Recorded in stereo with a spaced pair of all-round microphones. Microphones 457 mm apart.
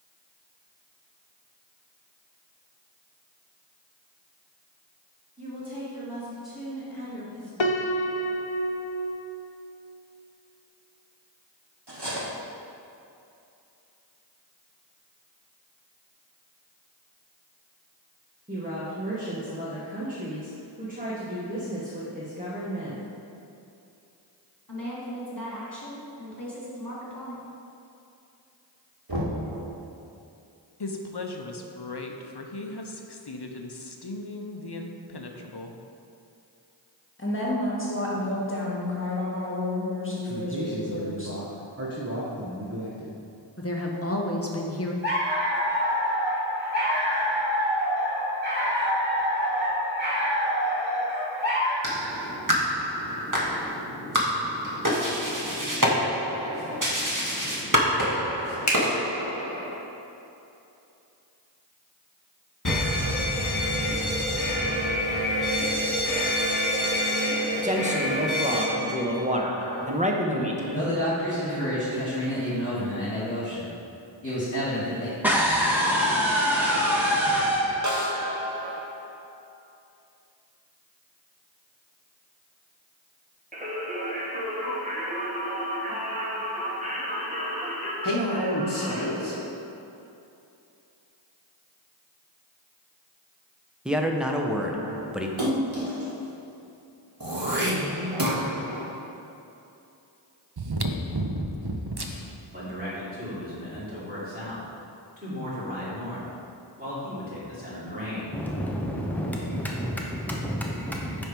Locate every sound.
5.4 s a woman speaking: 15° right (ahead or behind), 2.5 m; by 7.5 s 10° left (ahead or behind), 3 m
7.6 s a piano: 75° left (ahead or behind), 0.6 m
11.9 s cutlery clinking: 60° right (ahead or behind), 1.4 m
18.5 s a woman speaking: 20° right (ahead or behind), 1.1 m
24.7 s a woman speaking: 45° left (ahead or behind), 2 m
29.1 s knocking: 50° right (ahead or behind), 1.8 m
30.8 s a woman speaking: 60° left (ahead or behind), 0.7 m
37.2 s a woman speaking: 25° left (ahead or behind), 1.5 m
40.3 s a man speaking: 35° right (ahead or behind), 1.0 m
43.6 s a woman speaking: 30° left (ahead or behind), 0.9 m
45.0 s a dog barking: 20° right (ahead or behind), 1.6 m
51.8 s a clap: 40° right (ahead or behind), 1.6 m
58.7 s a finger snap: 35° left (ahead or behind), 1.2 m
62.6 s a fire alarm: 40° left (ahead or behind), 2 m
67.6 s a man speaking: 15° right (ahead or behind), 1.0 m
70.7 s a man speaking: 30° left (ahead or behind), 1.6 m
75.2 s a scream: 5° right (ahead or behind), 1.7 m
77.8 s a snare drum: 40° right (ahead or behind), 0.8 m
83.5 s singing: 15° right (ahead or behind), 1.1 m
88.0 s a man speaking: 45° left (ahead or behind), 1.0 m
93.8 s a man speaking: centre (ahead or behind), 0.7 m
95.4 s a splash: 80° right, 1.7 m
97.2 s throat clearing: 50° right (ahead or behind), 1.4 m
100.6 s chewing: 55° right (ahead or behind), 0.5 m
102.5 s a man speaking: 20° right (ahead or behind), 2.5 m
108.3 s a bell: 5° left (ahead or behind), 0.7 m